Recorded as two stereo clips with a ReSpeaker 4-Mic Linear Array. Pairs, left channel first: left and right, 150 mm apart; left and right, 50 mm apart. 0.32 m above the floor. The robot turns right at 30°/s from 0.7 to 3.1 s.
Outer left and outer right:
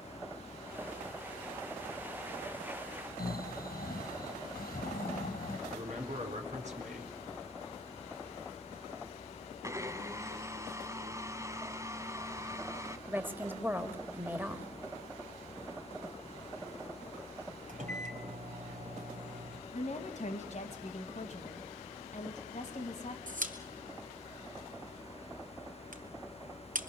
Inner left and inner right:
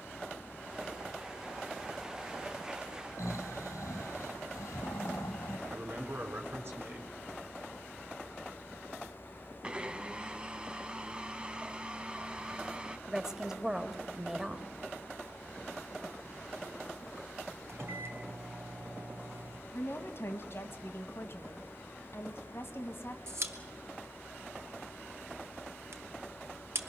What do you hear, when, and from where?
3.2 s snoring: 85° left, 3 m
5.7 s a man speaking: 50° right (ahead or behind), 4 m
9.6 s a blender: 20° right (ahead or behind), 1.1 m
13.1 s a woman speaking: 15° right (ahead or behind), 1.5 m
17.7 s a microwave: 60° right (ahead or behind), 1.6 m
19.7 s a woman speaking: 55° left (ahead or behind), 1.9 m
23.3 s a pop: 60° right (ahead or behind), 1.7 m